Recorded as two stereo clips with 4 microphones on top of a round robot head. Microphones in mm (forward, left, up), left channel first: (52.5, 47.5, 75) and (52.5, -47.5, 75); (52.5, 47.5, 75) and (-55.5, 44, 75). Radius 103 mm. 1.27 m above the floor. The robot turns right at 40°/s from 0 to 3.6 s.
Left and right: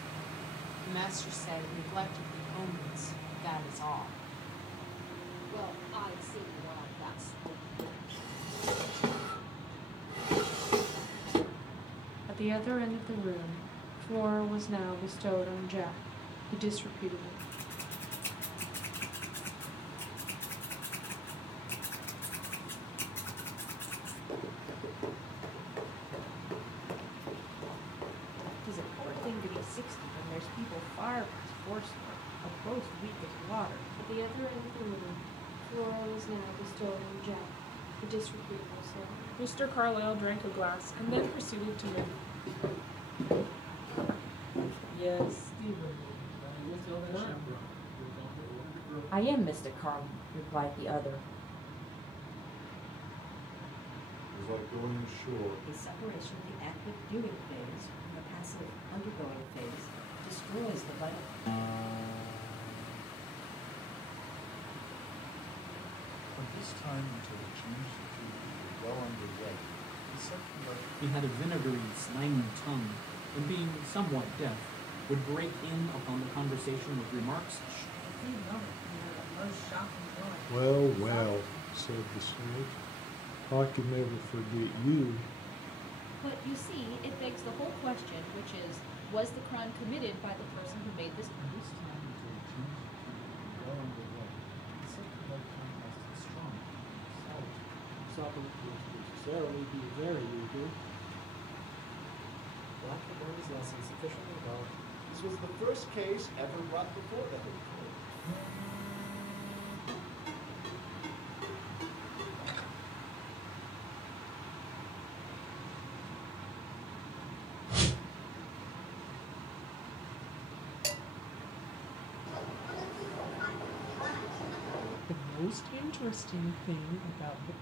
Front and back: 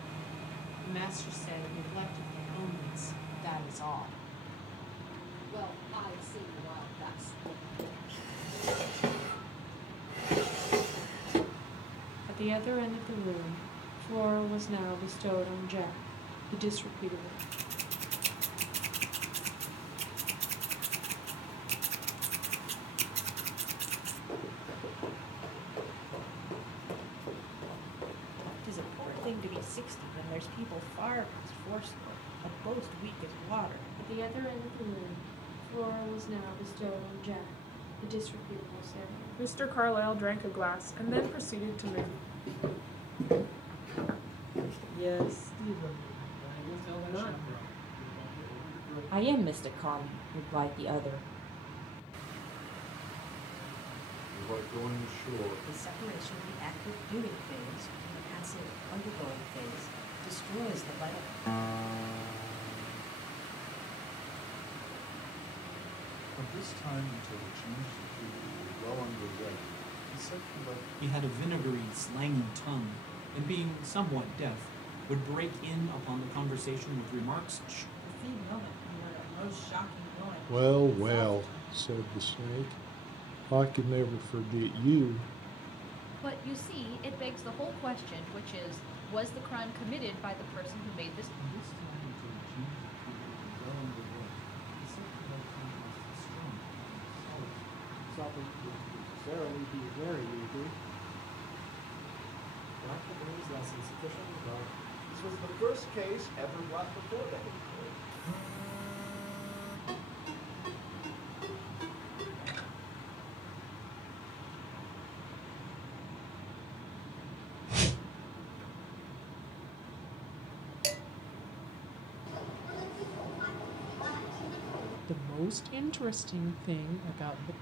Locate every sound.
0.8 s a woman speaking: 50° right, 3 m; by 4.2 s 65° left, 3 m
5.5 s a woman speaking: 120° right, 4 m
7.5 s a drawer: 140° right, 1.0 m
12.3 s a woman speaking: straight behind, 1.3 m
17.4 s scissors: 160° left, 0.7 m
24.3 s running footsteps: 85° right, 1.6 m; by 29.6 s 40° left, 3 m
28.6 s a woman speaking: straight behind, 0.9 m
34.0 s a woman speaking: 130° right, 2 m
39.4 s a woman speaking: 70° left, 1.3 m
41.1 s footsteps: 115° right, 2.5 m; by 45.4 s 85° left, 2.5 m
44.9 s a woman speaking: 70° left, 1.2 m
46.5 s a man speaking: 145° right, 3 m
49.1 s a woman speaking: 160° left, 0.8 m
54.3 s a man speaking: 145° right, 3.5 m
55.6 s a man speaking: 95° left, 1.9 m
61.5 s a guitar: 75° left, 0.5 m
66.4 s a man speaking: 55° left, 2.5 m
71.0 s a man speaking: 165° right, 1.1 m
77.9 s a woman speaking: 155° right, 1.6 m
80.5 s a man speaking: 135° left, 0.5 m
86.2 s a woman speaking: 80° left, 1.4 m
91.4 s a man speaking: 145° right, 1.1 m
98.0 s a man speaking: 90° right, 0.7 m
102.8 s a man speaking: 120° right, 3 m
105.1 s a man speaking: 110° right, 1.5 m
108.1 s a phone buzzing: 90° left, 1.8 m
109.9 s a ringtone: 120° right, 3 m
112.4 s cutlery clinking: 140° right, 3.5 m
117.7 s a whoosh: 150° right, 3.5 m
120.8 s dishes clattering: 160° right, 1.7 m
122.3 s a bird: 45° left, 1.4 m
125.1 s a woman speaking: 135° left, 0.6 m